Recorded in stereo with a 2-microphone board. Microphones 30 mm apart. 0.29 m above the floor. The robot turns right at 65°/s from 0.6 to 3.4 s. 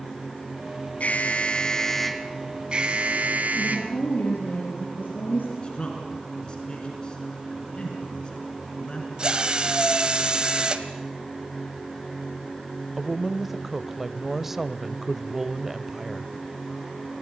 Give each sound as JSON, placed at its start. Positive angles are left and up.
{"t": 1.0, "sound": "an alarm", "azimuth_deg": 110, "distance_m": 1.8}
{"t": 3.6, "sound": "a woman speaking", "side_deg": 80, "distance_m": 5.5}
{"t": 5.6, "sound": "a man speaking", "side_deg": 35, "distance_m": 4.5}
{"t": 9.2, "sound": "a drill", "side_deg": -30, "distance_m": 1.6}
{"t": 13.0, "sound": "a woman speaking", "side_deg": -10, "distance_m": 0.9}